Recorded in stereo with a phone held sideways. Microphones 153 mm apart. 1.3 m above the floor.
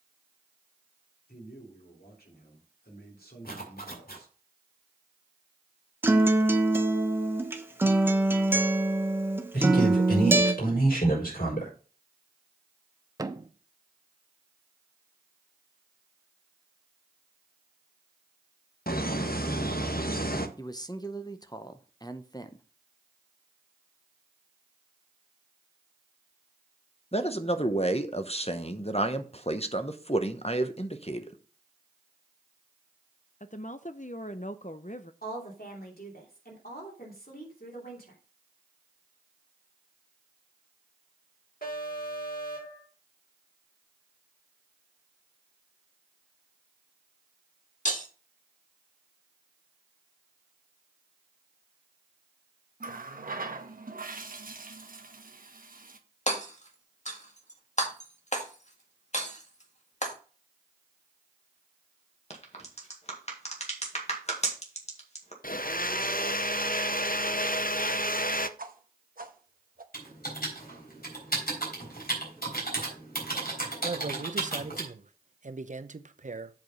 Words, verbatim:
He knew we were watching him and made sundry remarks. He didn't give any explanation of his conduct. He was singularly tall and thin. That is another way of saying that I am placed on the footing I have indicated. At the mouth of the Orinoco River, all the family do this, and all of them sleep through the winter. However, we decided to move and began to prepare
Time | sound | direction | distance
1.3 | a man speaking | 80° left | 3 m
3.5 | a zipper | 75° left (ahead or behind) | 2.5 m
6.0 | a guitar | 15° right (ahead or behind) | 0.9 m
9.5 | a man speaking | 75° left (ahead or behind) | 5 m
13.2 | a thud | 25° right (ahead or behind) | 0.7 m
18.9 | laughter | 75° left (ahead or behind) | 1.1 m
20.6 | a man speaking | 25° left (ahead or behind) | 0.7 m
27.1 | a man speaking | 40° left (ahead or behind) | 0.9 m
33.4 | a woman speaking | 55° left (ahead or behind) | 0.5 m
35.2 | a woman speaking | 75° left (ahead or behind) | 3 m
41.6 | an alarm | 75° left (ahead or behind) | 5 m
47.9 | breaking glass | 55° left (ahead or behind) | 1.6 m
52.8 | a running tap | 65° right (ahead or behind) | 1.0 m
56.3 | hammering | 50° left (ahead or behind) | 1.6 m
62.3 | a crack | 45° left (ahead or behind) | 1.9 m
65.4 | a blender | 65° left (ahead or behind) | 0.5 m
68.6 | a whoosh | 70° right (ahead or behind) | 0.9 m
69.9 | typing on a keyboard | 75° left (ahead or behind) | 4 m
73.8 | a man speaking | 55° right (ahead or behind) | 0.7 m